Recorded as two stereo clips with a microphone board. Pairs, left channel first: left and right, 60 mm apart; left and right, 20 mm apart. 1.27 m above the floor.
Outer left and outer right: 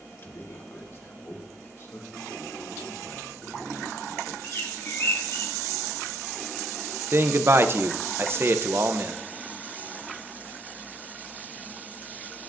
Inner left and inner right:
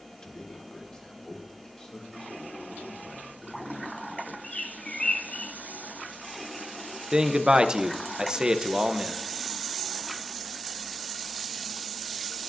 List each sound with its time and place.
0.2 s a man speaking: 40° left (ahead or behind), 1.3 m; by 4.3 s 50° left (ahead or behind), 4 m
4.4 s a bird: 50° left (ahead or behind), 1.3 m
7.1 s a man speaking: 45° right (ahead or behind), 0.6 m